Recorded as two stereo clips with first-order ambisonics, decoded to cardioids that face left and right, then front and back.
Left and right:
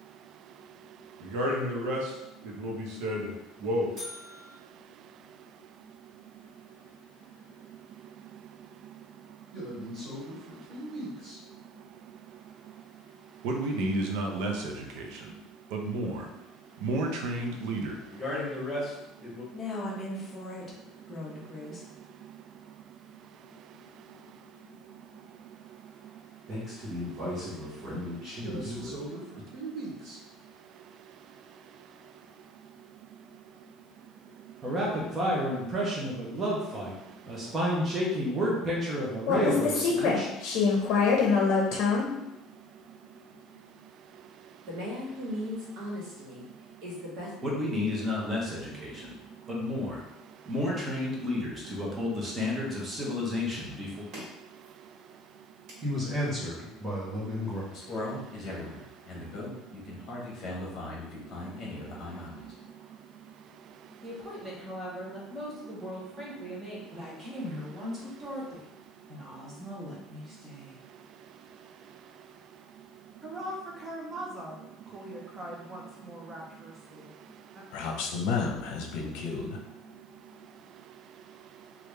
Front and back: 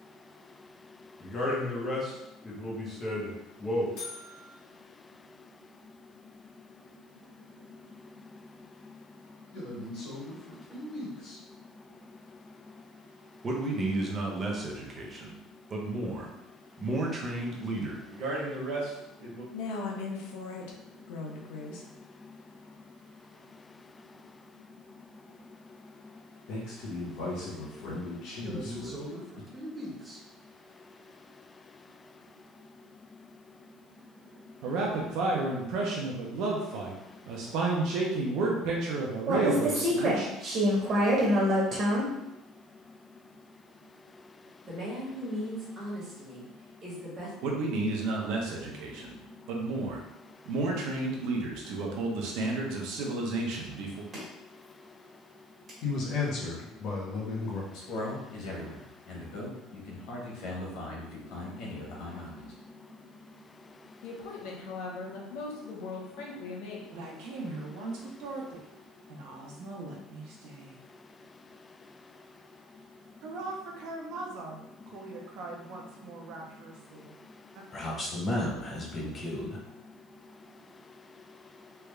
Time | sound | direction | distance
1.2 | a man speaking | 75° right | 0.9 m
4.0 | a buzzer | 25° right | 1.3 m
9.5 | a man speaking | 35° right | 1.7 m
13.4 | a man speaking | 110° right | 0.5 m
18.1 | a man speaking | 165° left | 1.2 m
19.5 | a woman speaking | 15° left | 0.7 m
26.5 | a man speaking | 30° right | 0.9 m
28.4 | a man speaking | 105° right | 0.6 m
34.6 | a man speaking | 155° right | 0.5 m
39.3 | a woman speaking | 125° left | 0.6 m
44.6 | a woman speaking | 115° right | 1.4 m
47.4 | a man speaking | 160° right | 0.8 m
54.1 | chopping | 110° right | 1.3 m
55.8 | a man speaking | 25° right | 1.0 m
57.7 | a man speaking | 30° left | 1.2 m
64.0 | a woman speaking | 10° right | 0.9 m
66.9 | a woman speaking | 155° right | 1.0 m
73.2 | a woman speaking | 160° right | 0.6 m
77.7 | a man speaking | 70° left | 0.7 m